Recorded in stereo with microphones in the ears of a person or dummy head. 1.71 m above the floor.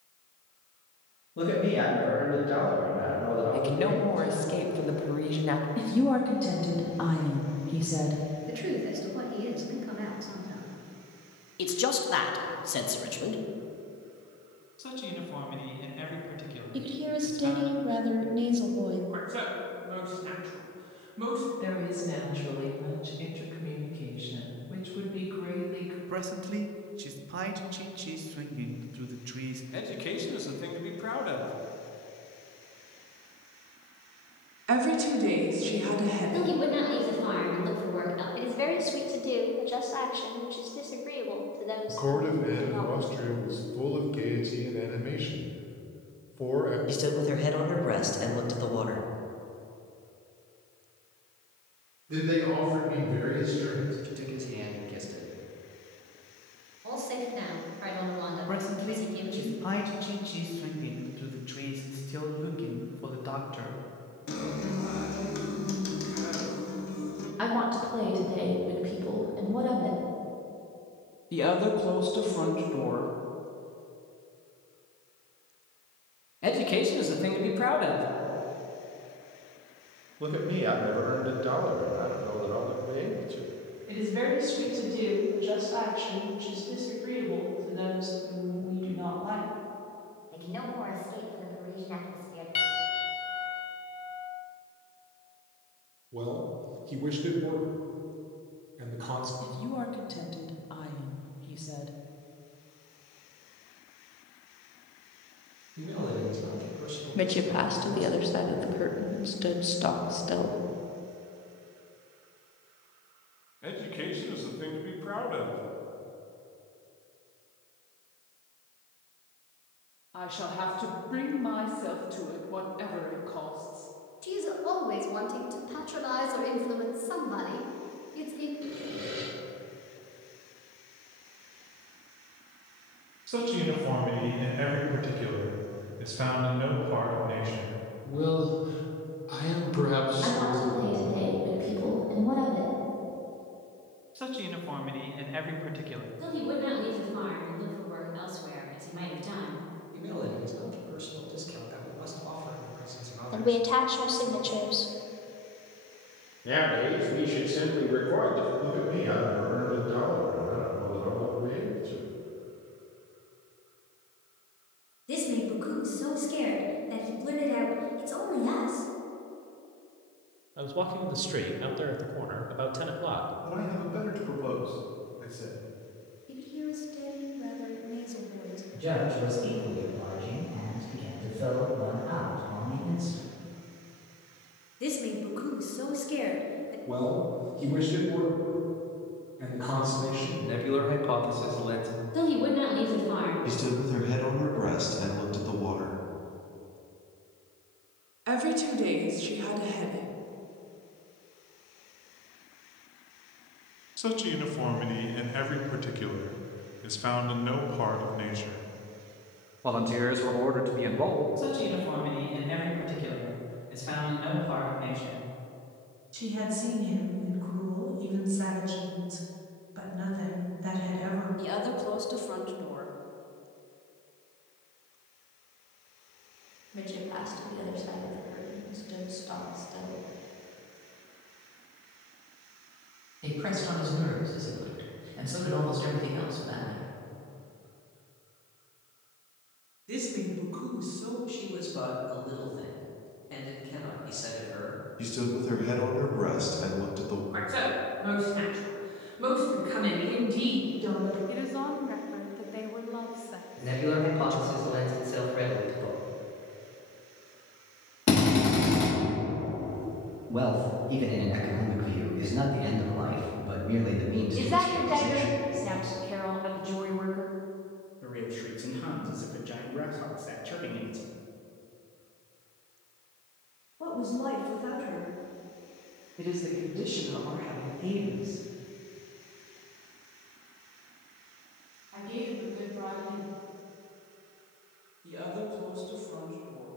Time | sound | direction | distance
1.4 | a man speaking | 60° left (ahead or behind) | 1.2 m
3.5 | a woman speaking | 40° left (ahead or behind) | 0.6 m
5.8 | a woman speaking | 5° left (ahead or behind) | 0.5 m
8.5 | a woman speaking | 55° right (ahead or behind) | 0.8 m
11.6 | a man speaking | 55° left (ahead or behind) | 0.7 m
14.8 | a man speaking | 50° left (ahead or behind) | 1.2 m
16.7 | a woman speaking | 30° right (ahead or behind) | 0.6 m
19.1 | a woman speaking | 40° right (ahead or behind) | 1.2 m
21.6 | a woman speaking | 10° left (ahead or behind) | 1.0 m
26.1 | a man speaking | 65° right (ahead or behind) | 0.5 m
29.7 | a man speaking | 65° left (ahead or behind) | 0.8 m
34.7 | a woman speaking | 80° right | 0.9 m
36.3 | a woman speaking | 60° left (ahead or behind) | 1.6 m
38.4 | a woman speaking | 20° left (ahead or behind) | 0.6 m
41.9 | a man speaking | 15° left (ahead or behind) | 0.7 m
46.9 | a man speaking | 45° left (ahead or behind) | 0.8 m
52.1 | a man speaking | 60° right (ahead or behind) | 1.7 m
54.0 | a man speaking | 60° right (ahead or behind) | 0.9 m
56.8 | a woman speaking | 60° right (ahead or behind) | 1.1 m
58.5 | a man speaking | 15° left (ahead or behind) | 0.8 m
64.3 | a guitar | 65° left (ahead or behind) | 0.9 m
67.4 | a woman speaking | 5° right (ahead or behind) | 0.8 m
71.3 | a woman speaking | 25° left (ahead or behind) | 0.5 m
76.4 | a man speaking | 40° left (ahead or behind) | 0.6 m
80.2 | a man speaking | 35° right (ahead or behind) | 0.6 m
83.9 | a woman speaking | 20° right (ahead or behind) | 1.7 m
90.3 | a woman speaking | 15° left (ahead or behind) | 1.3 m
92.5 | a piano | 30° left (ahead or behind) | 0.7 m
96.1 | a man speaking | 40° right (ahead or behind) | 0.7 m
99.4 | a woman speaking | 30° left (ahead or behind) | 0.6 m
105.8 | a man speaking | 85° right | 1.3 m
107.2 | a woman speaking | 40° left (ahead or behind) | 0.5 m
113.6 | a man speaking | 10° left (ahead or behind) | 0.8 m
120.1 | a woman speaking | 35° left (ahead or behind) | 0.5 m
124.2 | a woman speaking | 65° left (ahead or behind) | 1.1 m
128.6 | sawing | 20° right (ahead or behind) | 1.7 m
133.3 | a man speaking | 60° right (ahead or behind) | 0.7 m
138.1 | a man speaking | 45° left (ahead or behind) | 0.9 m
140.2 | a woman speaking | 15° left (ahead or behind) | 1.2 m
144.2 | a man speaking | 10° right (ahead or behind) | 0.6 m
146.2 | a woman speaking | 75° right (ahead or behind) | 2 m
149.9 | a man speaking | 70° right (ahead or behind) | 1.5 m
153.3 | a woman speaking | 30° left (ahead or behind) | 0.7 m
156.4 | a man speaking | 60° left (ahead or behind) | 0.9 m
158.6 | a man speaking | 35° right (ahead or behind) | 1.7 m
165.1 | a woman speaking | 75° left (ahead or behind) | 1.5 m
170.6 | a man speaking | 45° right (ahead or behind) | 0.6 m
173.4 | a man speaking | 45° left (ahead or behind) | 1.3 m
176.3 | a woman speaking | 65° left (ahead or behind) | 1.2 m
178.7 | a man speaking | 35° right (ahead or behind) | 2.0 m
184.8 | a woman speaking | 55° left (ahead or behind) | 0.9 m
186.9 | a man speaking | 10° right (ahead or behind) | 1.2 m
190.4 | a man speaking | 35° left (ahead or behind) | 0.8 m
192.1 | a woman speaking | 75° left (ahead or behind) | 2.0 m
193.4 | a man speaking | 30° left (ahead or behind) | 0.8 m
198.3 | a woman speaking | 80° right | 0.7 m
204.0 | a man speaking | 65° left (ahead or behind) | 0.7 m
209.6 | a man speaking | 15° right (ahead or behind) | 0.6 m
211.4 | a man speaking | 65° left (ahead or behind) | 1.9 m
216.1 | a woman speaking | 80° right | 1.9 m
221.4 | a woman speaking | 80° left | 0.9 m
226.7 | a woman speaking | 80° left | 1.9 m
233.2 | a woman speaking | 20° right (ahead or behind) | 1.8 m
239.9 | a woman speaking | 50° right (ahead or behind) | 1.0 m
241.3 | a man speaking | 85° left | 1.1 m
245.0 | a man speaking | 35° left (ahead or behind) | 0.9 m
247.3 | a woman speaking | 30° right (ahead or behind) | 1.7 m
251.3 | a woman speaking | 20° left (ahead or behind) | 0.6 m
253.6 | a man speaking | 50° left (ahead or behind) | 1.7 m
258.1 | a drill | 45° left (ahead or behind) | 1.7 m
260.3 | a man speaking | 20° right (ahead or behind) | 1.3 m
264.4 | a woman speaking | 5° right (ahead or behind) | 0.6 m
268.0 | a man speaking | 55° left (ahead or behind) | 0.9 m
273.8 | a woman speaking | 65° left (ahead or behind) | 1.2 m
276.2 | a man speaking | 20° right (ahead or behind) | 0.8 m
281.9 | a woman speaking | 55° right (ahead or behind) | 2 m
285.0 | a woman speaking | 75° right (ahead or behind) | 1.9 m